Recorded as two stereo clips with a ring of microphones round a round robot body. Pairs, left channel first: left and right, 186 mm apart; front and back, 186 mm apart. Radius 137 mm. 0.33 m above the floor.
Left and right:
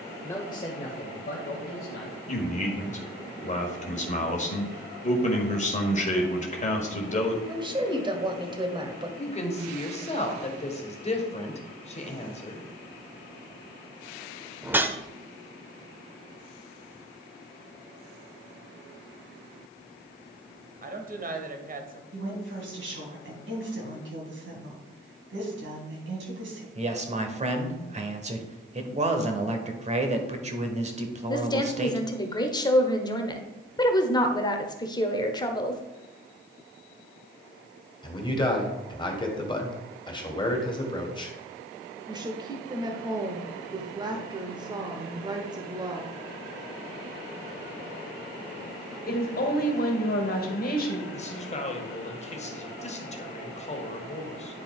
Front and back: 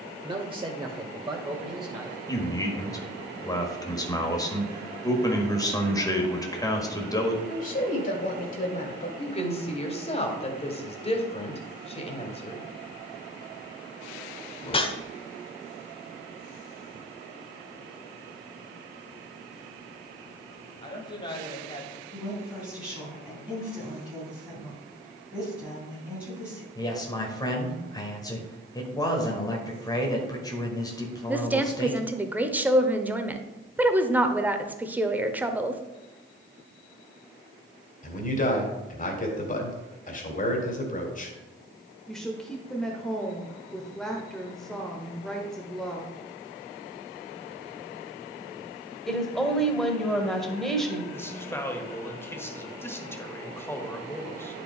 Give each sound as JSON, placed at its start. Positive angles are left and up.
{"t": 0.2, "sound": "a man speaking", "azimuth_deg": 160, "distance_m": 0.9}
{"t": 2.3, "sound": "a man speaking", "azimuth_deg": 65, "distance_m": 1.5}
{"t": 7.5, "sound": "a woman speaking", "azimuth_deg": -30, "distance_m": 1.7}
{"t": 9.2, "sound": "a woman speaking", "azimuth_deg": 45, "distance_m": 1.9}
{"t": 14.6, "sound": "a whoosh", "azimuth_deg": -20, "distance_m": 0.8}
{"t": 20.8, "sound": "a woman speaking", "azimuth_deg": -65, "distance_m": 1.5}
{"t": 22.1, "sound": "a woman speaking", "azimuth_deg": -95, "distance_m": 3.5}
{"t": 26.8, "sound": "a man speaking", "azimuth_deg": -65, "distance_m": 1.5}
{"t": 31.3, "sound": "a woman speaking", "azimuth_deg": 115, "distance_m": 0.9}
{"t": 38.0, "sound": "a man speaking", "azimuth_deg": 30, "distance_m": 2.0}
{"t": 42.1, "sound": "a woman speaking", "azimuth_deg": -85, "distance_m": 0.9}
{"t": 49.1, "sound": "a woman speaking", "azimuth_deg": 90, "distance_m": 1.9}
{"t": 51.1, "sound": "a man speaking", "azimuth_deg": 70, "distance_m": 1.5}